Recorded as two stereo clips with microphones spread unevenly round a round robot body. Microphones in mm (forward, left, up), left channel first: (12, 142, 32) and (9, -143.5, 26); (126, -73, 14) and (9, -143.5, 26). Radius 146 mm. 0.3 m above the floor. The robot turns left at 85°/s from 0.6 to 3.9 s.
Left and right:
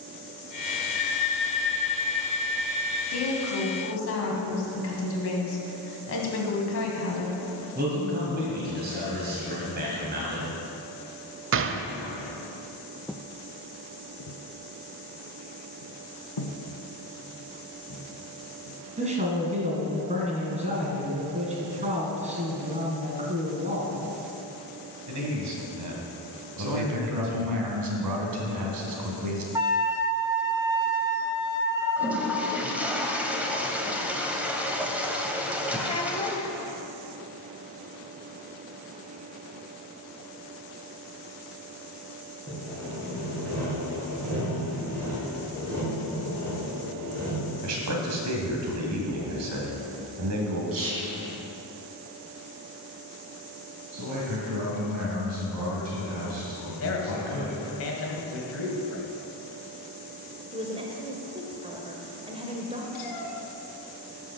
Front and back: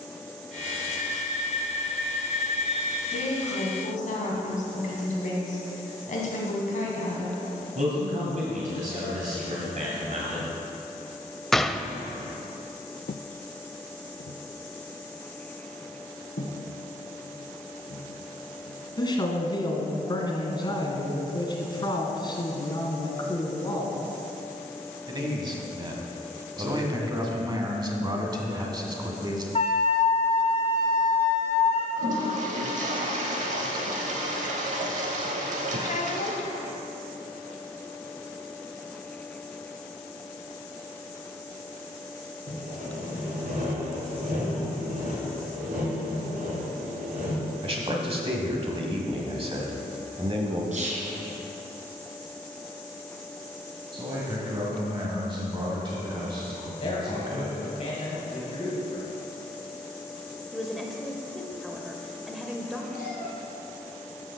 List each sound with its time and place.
0.9 s a violin: 140° left, 1.6 m; by 3.0 s 35° right, 1.6 m
3.1 s a woman speaking: 120° left, 2.5 m; by 7.7 s 50° left, 2.5 m
7.8 s a man speaking: 140° right, 2.5 m
11.5 s a gunshot: 55° right, 0.7 m
13.1 s footsteps: straight ahead, 0.6 m; by 18.8 s 75° left, 3.5 m
19.0 s a man speaking: 25° right, 2.5 m
25.1 s a man speaking: 95° right, 2.5 m
26.6 s a man speaking: 90° right, 2 m
29.6 s a flute: 10° right, 3.5 m
32.0 s a toilet flushing: 175° right, 1.0 m
35.8 s a child speaking: 15° left, 1.4 m
42.5 s sawing: 130° right, 4 m
47.6 s a man speaking: 105° right, 2 m
50.7 s whispering: 130° right, 3.5 m
53.9 s a man speaking: 95° right, 2.5 m
56.8 s a man speaking: 70° left, 2.5 m
60.5 s a woman speaking: 55° right, 1.1 m
62.9 s a cat meowing: 80° left, 1.6 m